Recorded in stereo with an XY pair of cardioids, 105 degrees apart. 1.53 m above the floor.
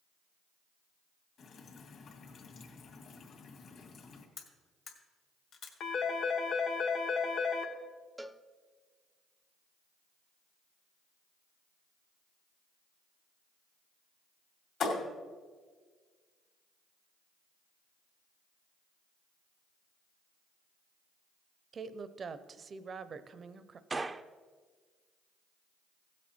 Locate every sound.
1.4 s dripping: 55° left, 2 m
4.4 s cutlery clinking: 60° left, 2.0 m
5.8 s a phone ringing: 65° left, 1.3 m
8.2 s a cowbell: 10° right, 0.5 m
14.8 s a thud: 60° left, 2.5 m
21.7 s a woman speaking: 40° right, 0.7 m
23.9 s a gunshot: 25° right, 0.5 m